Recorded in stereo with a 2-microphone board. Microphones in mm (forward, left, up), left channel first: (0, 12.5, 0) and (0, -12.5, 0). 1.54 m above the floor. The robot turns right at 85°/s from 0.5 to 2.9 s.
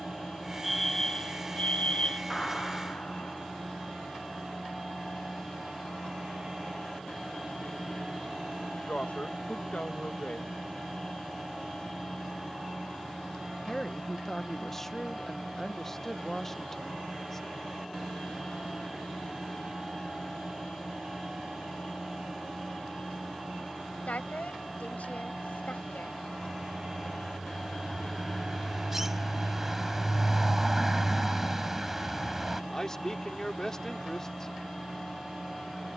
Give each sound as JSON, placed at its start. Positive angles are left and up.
{"t": 0.6, "sound": "a fire alarm", "azimuth_deg": -5}
{"t": 2.3, "sound": "a gunshot", "azimuth_deg": 5}
{"t": 8.8, "sound": "a woman speaking", "side_deg": 65}
{"t": 13.7, "sound": "a woman speaking", "side_deg": 15}
{"t": 24.1, "sound": "a woman speaking", "side_deg": 85}
{"t": 26.4, "sound": "a bird", "side_deg": -15}
{"t": 32.7, "sound": "a man speaking", "side_deg": 20}